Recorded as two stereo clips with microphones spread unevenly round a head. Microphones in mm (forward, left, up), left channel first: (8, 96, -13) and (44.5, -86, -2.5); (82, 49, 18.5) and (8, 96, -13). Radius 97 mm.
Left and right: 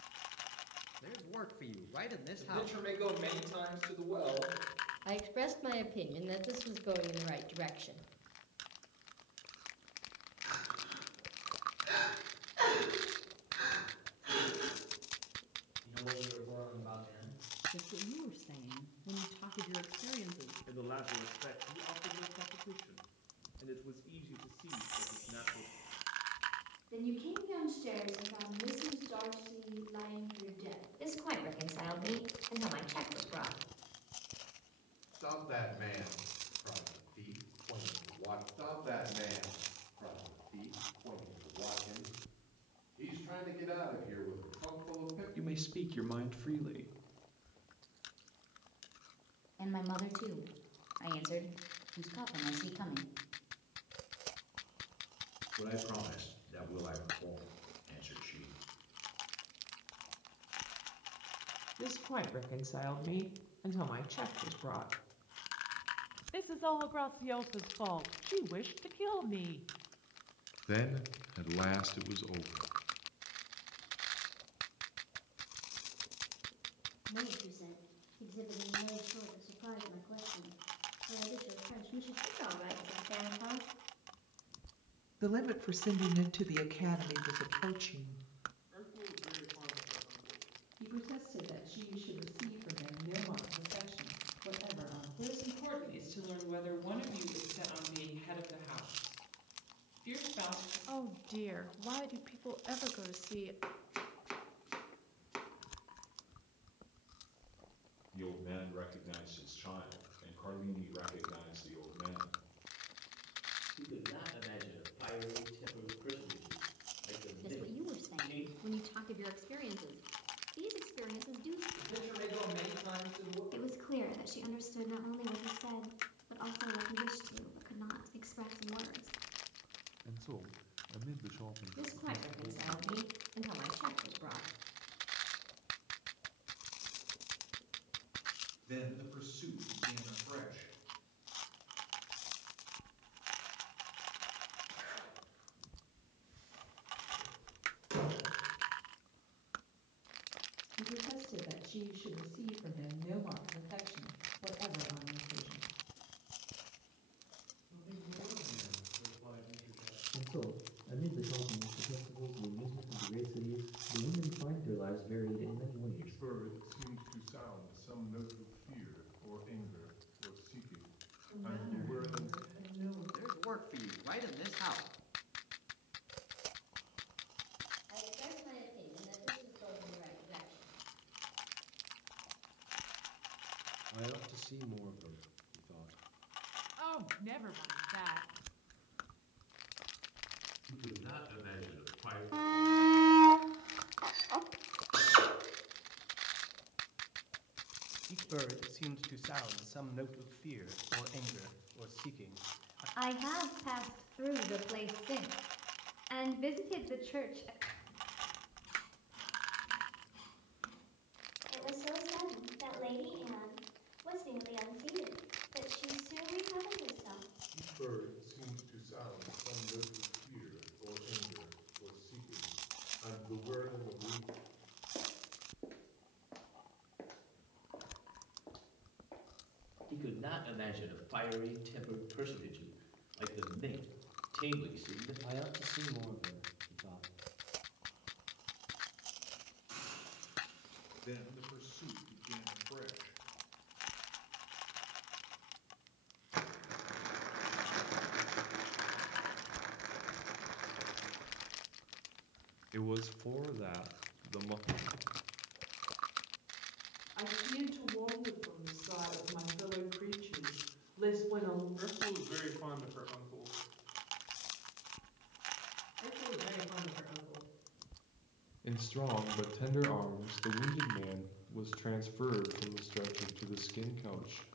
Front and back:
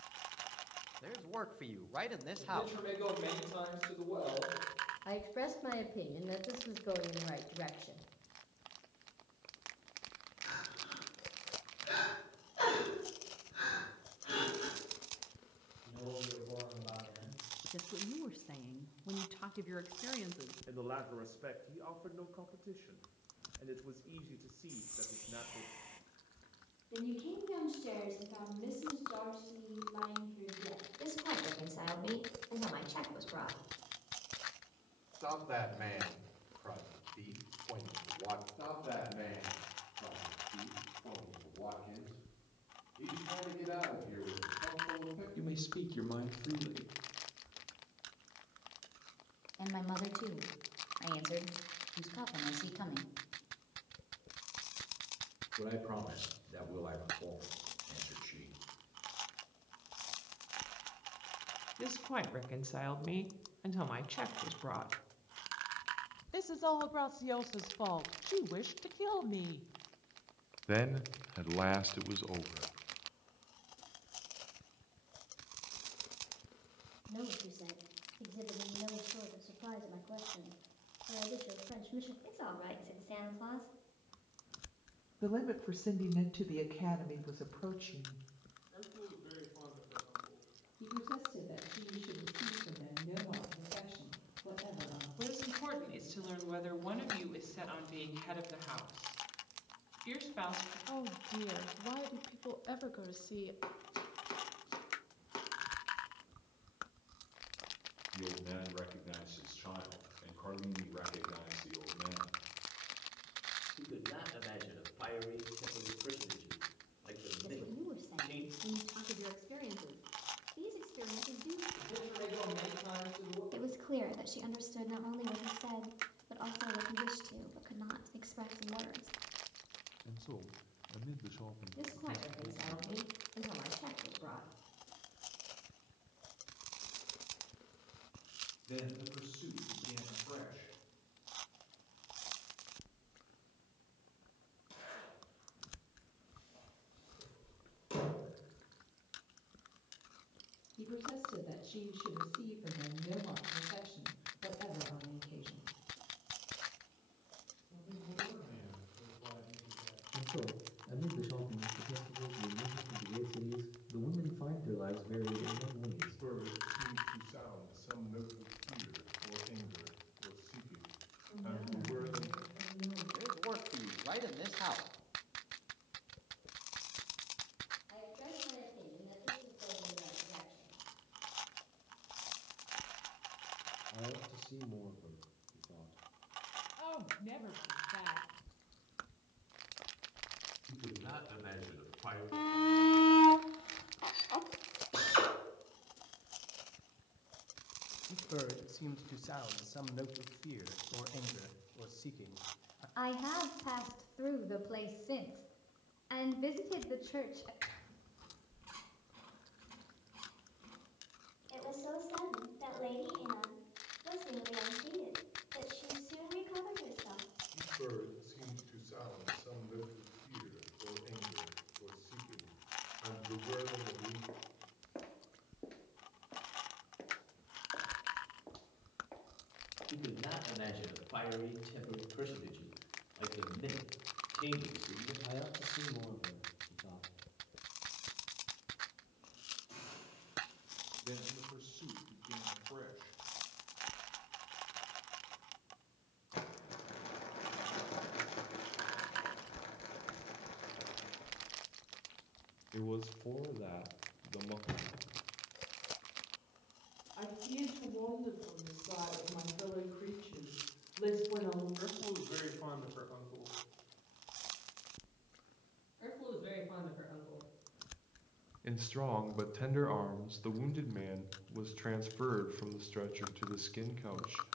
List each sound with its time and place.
1.0 s a man speaking: 85° left, 0.9 m
2.4 s a man speaking: 50° right, 3.5 m
5.0 s a woman speaking: 110° right, 0.8 m
10.4 s crying: 45° right, 5.5 m
15.8 s a man speaking: 60° right, 5 m
17.7 s a woman speaking: 55° left, 0.8 m
20.7 s a man speaking: 110° left, 0.9 m
24.7 s whispering: 55° left, 1.9 m
26.9 s a woman speaking: 35° right, 2.5 m
31.0 s a woman speaking: 15° left, 4 m
35.2 s a man speaking: 85° left, 3 m
38.6 s a man speaking: 55° right, 3 m
45.3 s a man speaking: 5° left, 1.6 m
49.6 s a woman speaking: 25° left, 1.8 m
55.6 s a man speaking: 110° left, 3.5 m
61.8 s a woman speaking: 80° left, 0.7 m
66.3 s a woman speaking: 25° left, 0.5 m
70.7 s a man speaking: 90° left, 0.5 m
77.1 s a woman speaking: 115° left, 1.4 m
82.2 s a woman speaking: 25° right, 1.9 m
85.2 s a woman speaking: 120° right, 0.7 m
88.7 s a man speaking: straight ahead, 5.5 m
90.8 s a woman speaking: 55° right, 1.6 m
95.2 s a woman speaking: 60° left, 3 m
100.9 s a woman speaking: 10° left, 0.8 m
103.6 s chopping: 10° left, 1.1 m
108.1 s a man speaking: 30° left, 3 m
113.8 s a man speaking: 55° left, 3 m
117.4 s a woman speaking: 145° right, 1.0 m
121.8 s a man speaking: 60° right, 5 m
123.5 s a woman speaking: 110° left, 1.6 m
130.1 s a man speaking: 15° right, 0.7 m
131.8 s a woman speaking: 110° right, 1.2 m
138.7 s a man speaking: 45° right, 4 m
144.7 s a zipper: 65° right, 5 m
150.8 s a woman speaking: 10° right, 5 m
157.7 s a man speaking: 80° right, 6 m
160.1 s a man speaking: 25° left, 5.5 m
165.9 s a man speaking: 20° left, 5.5 m
171.3 s a woman speaking: 75° right, 5 m
173.1 s a man speaking: 120° left, 1.1 m
177.9 s a woman speaking: 35° right, 5.5 m
183.9 s a man speaking: 90° right, 0.9 m
186.8 s a woman speaking: 70° right, 0.8 m
190.7 s a man speaking: 105° left, 4 m
192.3 s a shout: 10° right, 0.7 m
194.9 s a drill: 95° right, 1.9 m
198.1 s a man speaking: 20° left, 1.0 m
203.0 s a woman speaking: 20° left, 1.0 m
207.6 s a squeak: 80° left, 4 m
211.5 s a woman speaking: 25° right, 6 m
217.5 s a man speaking: 35° left, 6 m
224.3 s footsteps: 85° right, 1.2 m; by 230.6 s 45° left, 3 m
229.9 s a man speaking: 25° right, 3 m
235.2 s a man speaking: 20° right, 1.4 m
239.7 s a hiss: 95° right, 1.8 m
241.0 s a man speaking: 140° left, 1.2 m
246.3 s crumpling: 65° right, 0.6 m
252.7 s a man speaking: 65° right, 0.7 m
254.7 s a thud: 85° right, 0.7 m
257.2 s a woman speaking: 55° right, 3.5 m
261.8 s a man speaking: 15° left, 2.5 m
266.0 s a man speaking: 30° right, 6 m
268.6 s a man speaking: 130° left, 0.9 m